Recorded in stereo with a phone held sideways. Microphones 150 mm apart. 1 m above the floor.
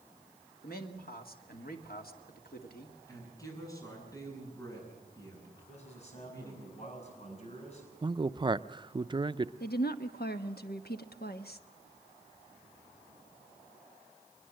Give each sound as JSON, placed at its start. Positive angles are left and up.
{"t": 0.6, "sound": "a man speaking", "side_deg": 70, "distance_m": 2.0}
{"t": 3.1, "sound": "a woman speaking", "side_deg": 20, "distance_m": 8.5}
{"t": 5.6, "sound": "a man speaking", "side_deg": 45, "distance_m": 6.5}
{"t": 8.0, "sound": "a man speaking", "side_deg": -30, "distance_m": 0.5}
{"t": 9.6, "sound": "a woman speaking", "side_deg": 80, "distance_m": 1.1}